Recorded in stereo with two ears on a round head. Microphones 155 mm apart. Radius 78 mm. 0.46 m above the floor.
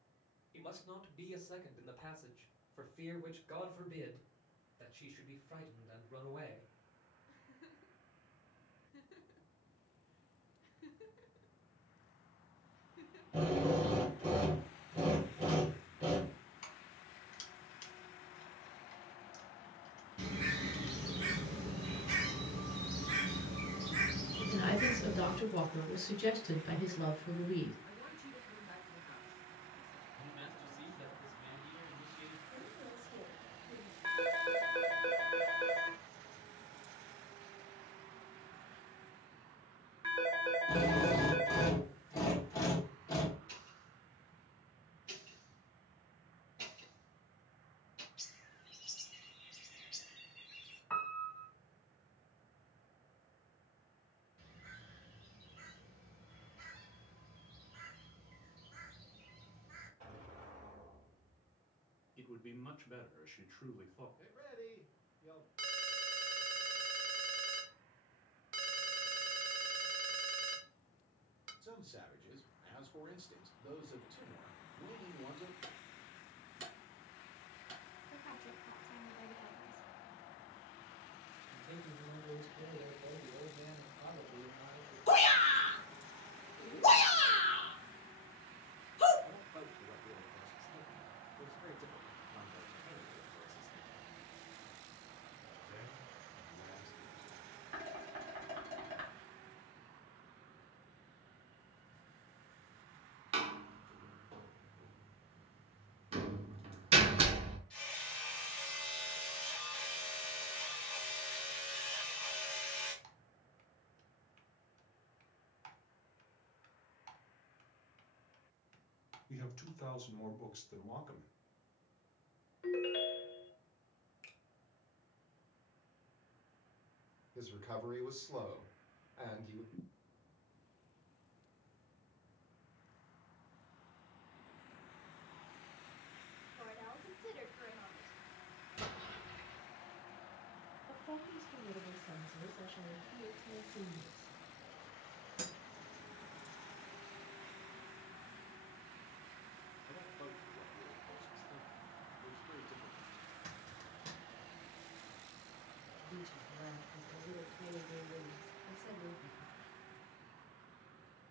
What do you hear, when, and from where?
0.5 s a man speaking: 40° left (ahead or behind), 1.5 m; by 6.7 s 40° right (ahead or behind), 3 m
7.3 s a giggle: 65° left (ahead or behind), 0.7 m
13.3 s a drill: 35° right (ahead or behind), 1.9 m
16.6 s keys jangling: 45° left (ahead or behind), 1.0 m
20.2 s a bird: 35° right (ahead or behind), 2.5 m
24.4 s a woman speaking: 50° left (ahead or behind), 1.8 m
27.8 s a woman speaking: 35° left (ahead or behind), 1.7 m
30.2 s a man speaking: 60° right (ahead or behind), 2.5 m
32.5 s a woman speaking: 25° right (ahead or behind), 1.7 m
34.0 s a phone ringing: 30° right (ahead or behind), 0.8 m
40.7 s a drill: 20° left (ahead or behind), 1.3 m
43.5 s a pop: 50° right (ahead or behind), 2.5 m
48.2 s a bird: centre (ahead or behind), 0.7 m
50.9 s a piano: 10° left (ahead or behind), 0.8 m
54.4 s a bird: 65° right (ahead or behind), 2.5 m
60.0 s an explosion: 40° right (ahead or behind), 1.9 m
62.2 s a man speaking: 10° left (ahead or behind), 1.0 m
64.2 s a man speaking: 10° left (ahead or behind), 1.0 m
65.6 s a ringtone: 50° right (ahead or behind), 0.7 m
71.6 s a man speaking: 30° right (ahead or behind), 1.4 m
75.6 s a clunk: 85° right, 2.5 m
78.1 s a woman speaking: 50° left (ahead or behind), 1.1 m
81.5 s a man speaking: 55° right (ahead or behind), 3 m
85.1 s a shout: 35° left (ahead or behind), 0.9 m
89.2 s a man speaking: 20° right (ahead or behind), 0.9 m
95.7 s a man speaking: 65° right (ahead or behind), 2 m
97.7 s dishes clattering: 45° right (ahead or behind), 2.5 m
103.3 s a door slam: 35° right (ahead or behind), 0.6 m
107.7 s hammering: 5° left (ahead or behind), 1.2 m
113.0 s typing on a keyboard: 45° right (ahead or behind), 0.6 m
119.3 s a man speaking: 40° left (ahead or behind), 1.4 m
122.6 s a ringtone: 70° left (ahead or behind), 0.9 m
124.2 s a finger snap: 20° left (ahead or behind), 0.8 m
127.3 s a man speaking: 15° right (ahead or behind), 1.5 m
129.7 s a thud: 35° left (ahead or behind), 0.6 m
136.6 s a woman speaking: 5° right (ahead or behind), 0.9 m
138.8 s an explosion: 35° right (ahead or behind), 2 m
140.9 s a woman speaking: 10° left (ahead or behind), 1.1 m
145.4 s breaking glass: 75° right (ahead or behind), 1.3 m
149.9 s a man speaking: 30° left (ahead or behind), 0.8 m
153.3 s a zipper: 45° right (ahead or behind), 0.8 m
156.0 s a woman speaking: 60° right (ahead or behind), 2.5 m